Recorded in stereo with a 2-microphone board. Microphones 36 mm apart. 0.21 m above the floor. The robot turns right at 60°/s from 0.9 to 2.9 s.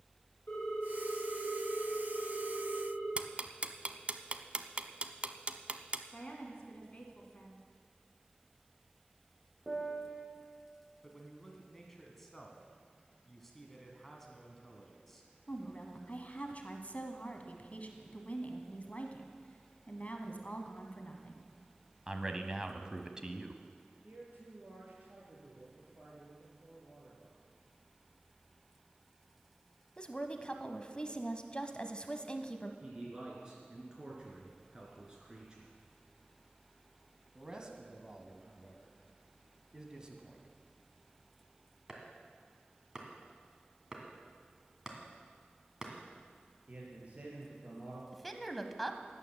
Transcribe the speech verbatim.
Diana has been a faithful friend. But when you look at nature itself, you see that it has no intelligence. Oh, Marilla, I have tried so hard to be patient to win Anthony's liking, and now it has all gone for nothing. I'm ready now to prove it to you. You're too large for fighting with a poor water bug. This worthy couple were fleecing us just as a Swiss innkeeper. He delights in torturing helpless creatures. The rest of the volume, however, is disappointing. He had been sent from all. Fitner looked up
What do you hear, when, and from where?
0.5 s a ringtone: 90° left, 5.5 m; by 3.1 s 150° right, 5.5 m
3.2 s ticking: 35° right (ahead or behind), 0.7 m
6.1 s a woman speaking: 25° left (ahead or behind), 2 m
9.7 s a piano: 15° right (ahead or behind), 3.5 m
11.0 s a man speaking: 5° left (ahead or behind), 2 m
15.5 s a woman speaking: 40° left (ahead or behind), 1.5 m
22.1 s a man speaking: 15° right (ahead or behind), 1.0 m
24.0 s a man speaking: 50° right (ahead or behind), 4.5 m
30.0 s a woman speaking: 25° left (ahead or behind), 1.0 m
32.8 s a man speaking: 20° right (ahead or behind), 2.5 m
37.4 s a man speaking: 20° right (ahead or behind), 1.7 m
41.9 s chopping: 20° right (ahead or behind), 2 m
46.7 s a man speaking: 40° right (ahead or behind), 5 m
48.1 s a woman speaking: centre (ahead or behind), 1.0 m